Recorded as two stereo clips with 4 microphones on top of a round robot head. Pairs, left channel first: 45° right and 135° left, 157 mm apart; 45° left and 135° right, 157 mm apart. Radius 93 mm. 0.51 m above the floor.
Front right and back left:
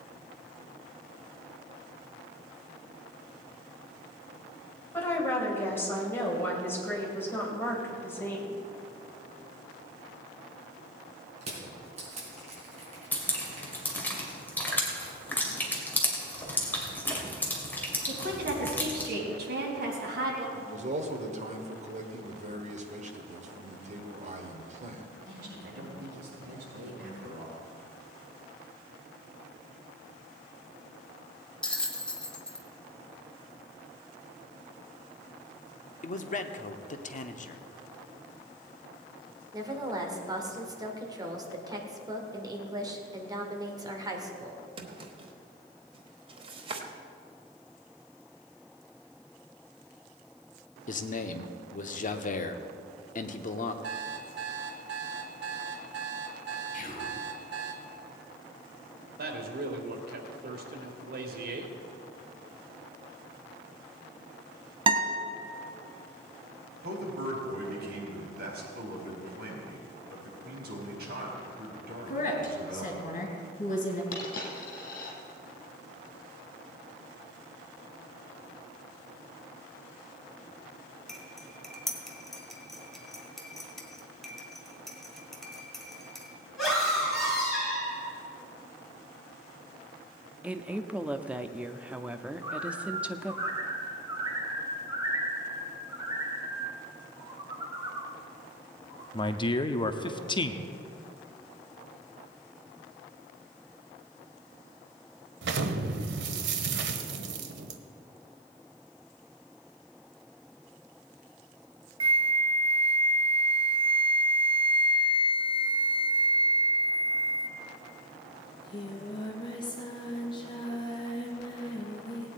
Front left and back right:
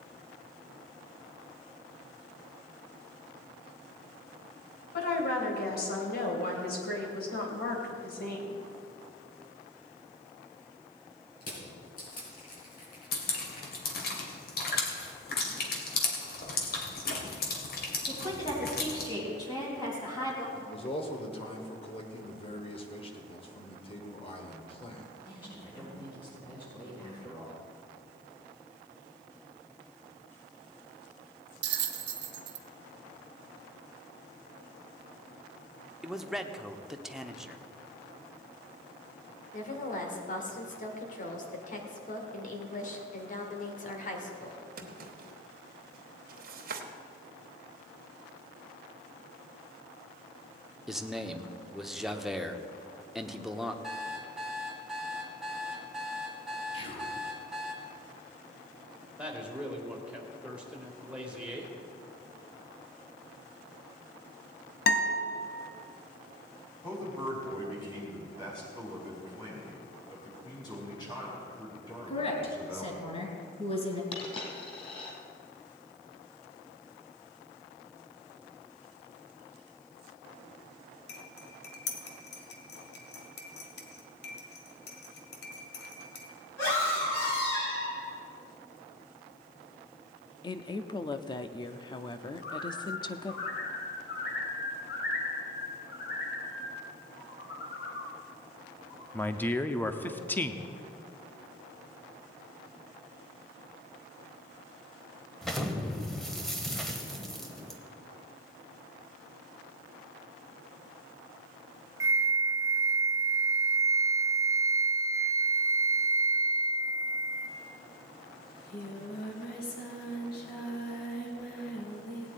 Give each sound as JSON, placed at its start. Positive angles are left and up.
{"t": 4.9, "sound": "a woman speaking", "azimuth_deg": 30, "distance_m": 3.5}
{"t": 11.4, "sound": "crushing", "azimuth_deg": 85, "distance_m": 4.5}
{"t": 13.1, "sound": "dripping", "azimuth_deg": 35, "distance_m": 2.5}
{"t": 18.1, "sound": "a woman speaking", "azimuth_deg": 110, "distance_m": 3.5}
{"t": 20.6, "sound": "a man speaking", "azimuth_deg": 95, "distance_m": 1.8}
{"t": 25.2, "sound": "a man speaking", "azimuth_deg": 105, "distance_m": 5.0}
{"t": 31.6, "sound": "a bell", "azimuth_deg": -130, "distance_m": 1.0}
{"t": 36.0, "sound": "a man speaking", "azimuth_deg": -50, "distance_m": 0.9}
{"t": 39.5, "sound": "a woman speaking", "azimuth_deg": 70, "distance_m": 1.9}
{"t": 44.8, "sound": "a drawer", "azimuth_deg": -170, "distance_m": 1.1}
{"t": 50.9, "sound": "a man speaking", "azimuth_deg": -45, "distance_m": 1.0}
{"t": 53.8, "sound": "an alarm clock", "azimuth_deg": 140, "distance_m": 1.7}
{"t": 56.7, "sound": "whispering", "azimuth_deg": -10, "distance_m": 3.5}
{"t": 59.2, "sound": "a man speaking", "azimuth_deg": 140, "distance_m": 1.9}
{"t": 64.9, "sound": "a guitar", "azimuth_deg": 75, "distance_m": 2.0}
{"t": 66.8, "sound": "a man speaking", "azimuth_deg": 110, "distance_m": 4.5}
{"t": 72.1, "sound": "a woman speaking", "azimuth_deg": -5, "distance_m": 3.5}
{"t": 74.1, "sound": "a dropped coin", "azimuth_deg": -10, "distance_m": 3.0}
{"t": 81.1, "sound": "cutlery clinking", "azimuth_deg": 40, "distance_m": 1.7}
{"t": 86.6, "sound": "a scream", "azimuth_deg": 45, "distance_m": 6.0}
{"t": 90.4, "sound": "a woman speaking", "azimuth_deg": 60, "distance_m": 0.7}
{"t": 92.4, "sound": "a bird", "azimuth_deg": 65, "distance_m": 2.0}
{"t": 99.1, "sound": "a man speaking", "azimuth_deg": -25, "distance_m": 0.7}
{"t": 105.4, "sound": "an explosion", "azimuth_deg": 135, "distance_m": 1.0}
{"t": 112.0, "sound": "a flute", "azimuth_deg": 165, "distance_m": 0.6}
{"t": 118.5, "sound": "singing", "azimuth_deg": 15, "distance_m": 2.5}